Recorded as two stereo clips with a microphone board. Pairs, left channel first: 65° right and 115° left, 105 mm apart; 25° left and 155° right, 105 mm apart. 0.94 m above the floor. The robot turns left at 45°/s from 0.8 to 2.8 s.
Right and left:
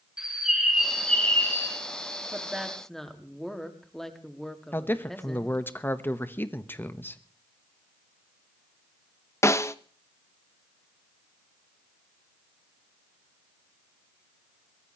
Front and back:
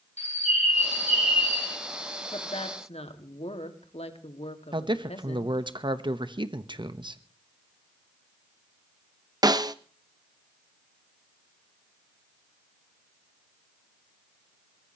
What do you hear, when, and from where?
0.2 s a bird: 25° left, 3 m; by 1.8 s 15° right, 3 m
2.3 s a woman speaking: 40° left, 2.0 m; by 5.6 s 20° left, 2.0 m
4.7 s a man speaking: 135° right, 1.0 m
9.4 s a snare drum: 125° right, 0.7 m